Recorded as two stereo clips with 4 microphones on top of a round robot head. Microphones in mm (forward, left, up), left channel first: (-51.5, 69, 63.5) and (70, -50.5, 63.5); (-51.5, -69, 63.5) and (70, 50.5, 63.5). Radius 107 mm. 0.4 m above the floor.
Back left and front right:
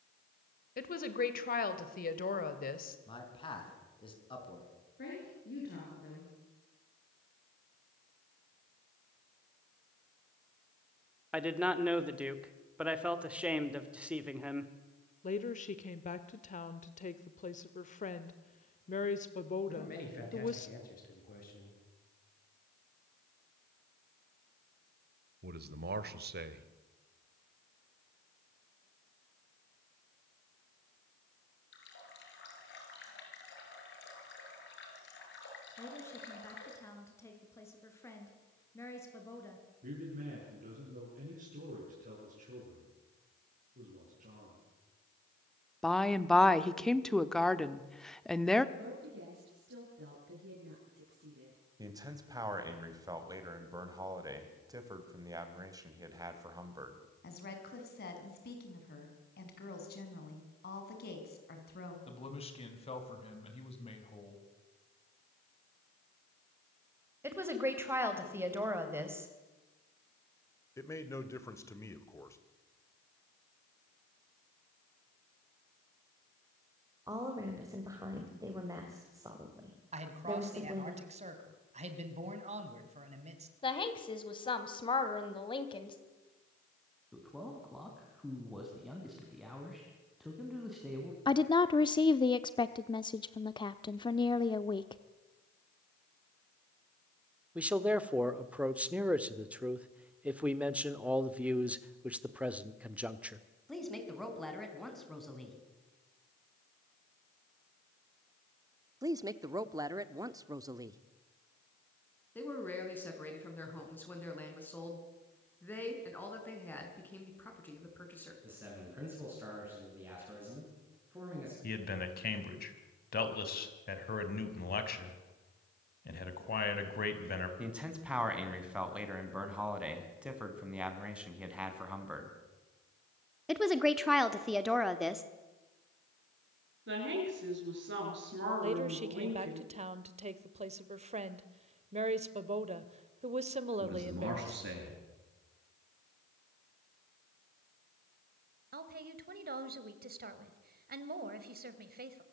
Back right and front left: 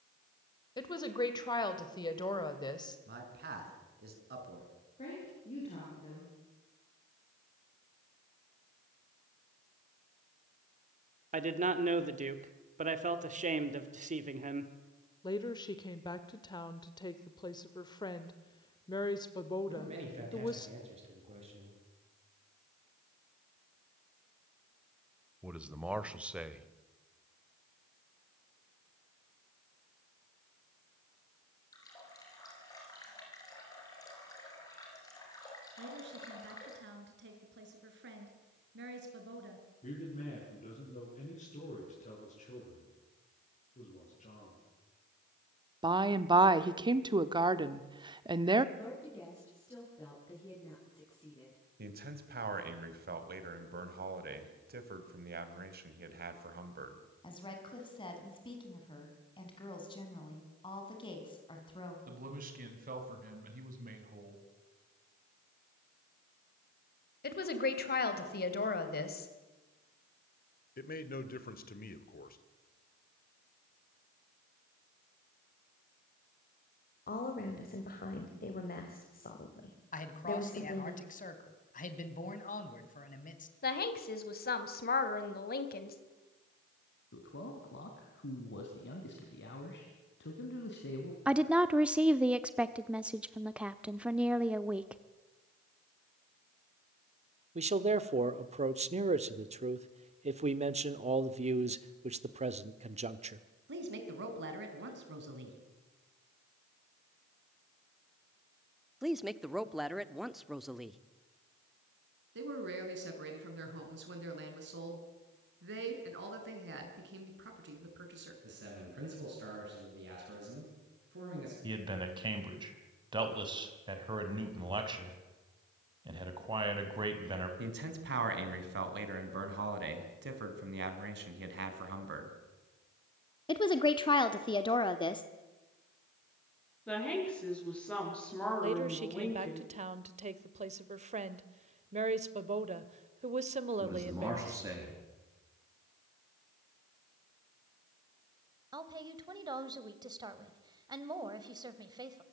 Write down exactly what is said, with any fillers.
It was a great trial to Theodora, this. My path is upward. Frank, you talk to them. I did not know the Duke, but I felt ashamed of deceiving him. Later she came back to town to take the place of her friend, Mary Svoboda. There were many fantastic was... answers to the question. What does the marshal say? Later she came back to town to take the place of her friend, Mary Svoboda. Bearded man who doesn't know any story to tell his children was once John. By and by he came to a garden, and there Lord De Guest still felt that he had not succeeded. The intense power Amory felt later in Burne Holiday differed from the admiration he had had for Humbert. As Redcliffe said in speaking of her, and girls generally, all the gates are thrown. The blemished skin fell for him, and he was made whole. It was a great trial to Theodora, this. It made no difference to me, of course. All around us and behind, they were massed solidly. I had crossed the Antarctic Circle. I had been borne onward for an immense... The Hankses was some smarter than the Lincolns. At twelve o'clock, who was the youngest of the hours, took him to the stable. I did not receive the expected message from the captain for nearly a week. We shall therefore approach nearer to the truth if we mention all the views which the present conjuncture. Please make the rope ladder at once, Rosalie. Please make the rope ladder at once, Rosalie. They were rarely separated from their homes when their land was sold. They and all that they had became the property of the purchaser. The seven principal stars of the asterism, forming a... He had been at Cambridge, doubtless had heard Newton lecture, and had acquired a great veneration. The intense power Amory felt later in Burne Holiday differed from the admiration he had had for Humbert. It was a great trial to Theodora, this. The Hankses was some smarter. Later she came back to town to take the place of her friend, Mary Svoboda, who was similarly embarrassed. I'll pay you twenty dollars a week to start with, and more if you serve me faithfully.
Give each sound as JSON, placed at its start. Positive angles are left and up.
{"t": 0.8, "sound": "a woman speaking", "azimuth_deg": 160, "distance_m": 2.0}
{"t": 3.1, "sound": "a man speaking", "azimuth_deg": 75, "distance_m": 5.5}
{"t": 5.0, "sound": "a woman speaking", "azimuth_deg": 170, "distance_m": 8.0}
{"t": 11.3, "sound": "a man speaking", "azimuth_deg": 35, "distance_m": 1.9}
{"t": 15.2, "sound": "a woman speaking", "azimuth_deg": 165, "distance_m": 1.3}
{"t": 19.7, "sound": "a man speaking", "azimuth_deg": 100, "distance_m": 7.5}
{"t": 25.4, "sound": "a man speaking", "azimuth_deg": -40, "distance_m": 1.7}
{"t": 31.7, "sound": "a running tap", "azimuth_deg": 155, "distance_m": 6.0}
{"t": 35.8, "sound": "a woman speaking", "azimuth_deg": 60, "distance_m": 5.5}
{"t": 39.8, "sound": "a man speaking", "azimuth_deg": -90, "distance_m": 7.0}
{"t": 45.8, "sound": "a woman speaking", "azimuth_deg": 50, "distance_m": 1.4}
{"t": 48.8, "sound": "a woman speaking", "azimuth_deg": -65, "distance_m": 7.0}
{"t": 51.8, "sound": "a man speaking", "azimuth_deg": 25, "distance_m": 3.5}
{"t": 57.2, "sound": "a woman speaking", "azimuth_deg": 160, "distance_m": 5.5}
{"t": 62.1, "sound": "a man speaking", "azimuth_deg": 80, "distance_m": 4.5}
{"t": 67.2, "sound": "a woman speaking", "azimuth_deg": -120, "distance_m": 3.0}
{"t": 70.8, "sound": "a man speaking", "azimuth_deg": -155, "distance_m": 2.0}
{"t": 77.1, "sound": "a woman speaking", "azimuth_deg": -115, "distance_m": 2.5}
{"t": 79.9, "sound": "a man speaking", "azimuth_deg": -95, "distance_m": 3.0}
{"t": 83.6, "sound": "a woman speaking", "azimuth_deg": -165, "distance_m": 2.5}
{"t": 87.1, "sound": "a man speaking", "azimuth_deg": -135, "distance_m": 3.5}
{"t": 91.2, "sound": "a woman speaking", "azimuth_deg": 120, "distance_m": 1.0}
{"t": 97.5, "sound": "a man speaking", "azimuth_deg": 35, "distance_m": 1.4}
{"t": 103.7, "sound": "a woman speaking", "azimuth_deg": 45, "distance_m": 5.0}
{"t": 109.0, "sound": "a woman speaking", "azimuth_deg": -45, "distance_m": 1.1}
{"t": 112.3, "sound": "a man speaking", "azimuth_deg": 55, "distance_m": 5.5}
{"t": 118.4, "sound": "a man speaking", "azimuth_deg": 35, "distance_m": 6.5}
{"t": 121.6, "sound": "a man speaking", "azimuth_deg": 110, "distance_m": 3.5}
{"t": 127.6, "sound": "a man speaking", "azimuth_deg": 40, "distance_m": 4.0}
{"t": 133.5, "sound": "a woman speaking", "azimuth_deg": -130, "distance_m": 1.3}
{"t": 136.9, "sound": "a woman speaking", "azimuth_deg": -55, "distance_m": 8.0}
{"t": 138.6, "sound": "a woman speaking", "azimuth_deg": 0, "distance_m": 1.5}
{"t": 143.8, "sound": "a man speaking", "azimuth_deg": -30, "distance_m": 8.0}
{"t": 148.7, "sound": "a woman speaking", "azimuth_deg": -20, "distance_m": 2.5}